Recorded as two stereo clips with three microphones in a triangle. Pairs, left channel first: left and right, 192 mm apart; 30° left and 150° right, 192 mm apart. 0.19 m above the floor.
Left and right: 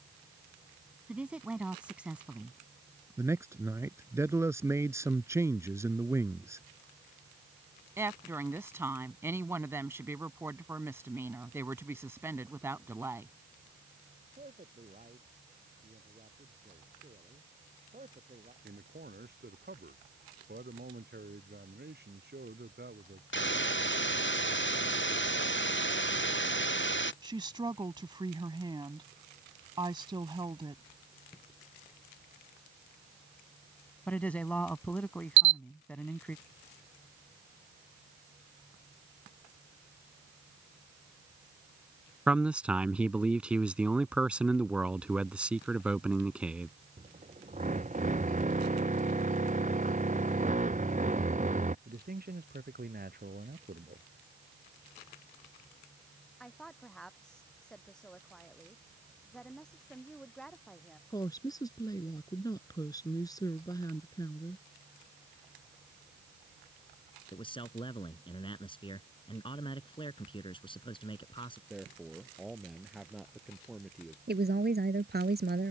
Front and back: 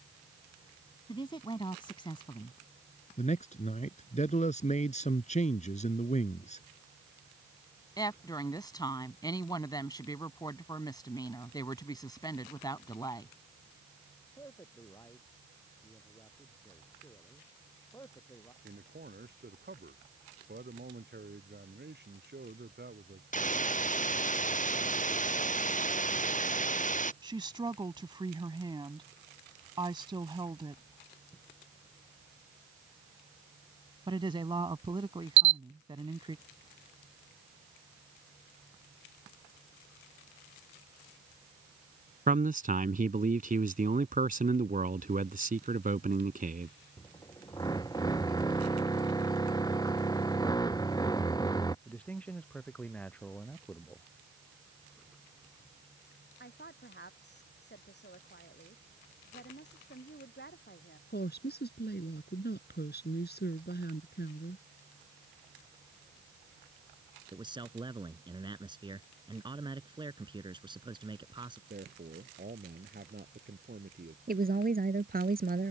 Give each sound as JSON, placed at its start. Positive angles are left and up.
{"t": 1.1, "sound": "a woman speaking", "azimuth_deg": -10}
{"t": 3.2, "sound": "a man speaking", "azimuth_deg": -15}
{"t": 8.0, "sound": "a woman speaking", "azimuth_deg": -25}
{"t": 14.4, "sound": "a man speaking", "azimuth_deg": -45}
{"t": 18.6, "sound": "a man speaking", "azimuth_deg": -120}
{"t": 23.3, "sound": "a hiss", "azimuth_deg": 80}
{"t": 27.2, "sound": "a woman speaking", "azimuth_deg": -120}
{"t": 34.1, "sound": "a man speaking", "azimuth_deg": 170}
{"t": 35.4, "sound": "a camera shutter", "azimuth_deg": -120}
{"t": 42.3, "sound": "a man speaking", "azimuth_deg": -170}
{"t": 47.0, "sound": "a drill", "azimuth_deg": -40}
{"t": 51.9, "sound": "a man speaking", "azimuth_deg": -55}
{"t": 56.4, "sound": "a woman speaking", "azimuth_deg": 5}
{"t": 61.1, "sound": "a woman speaking", "azimuth_deg": 25}
{"t": 67.3, "sound": "a man speaking", "azimuth_deg": 150}
{"t": 71.7, "sound": "a man speaking", "azimuth_deg": 180}
{"t": 74.3, "sound": "a woman speaking", "azimuth_deg": -115}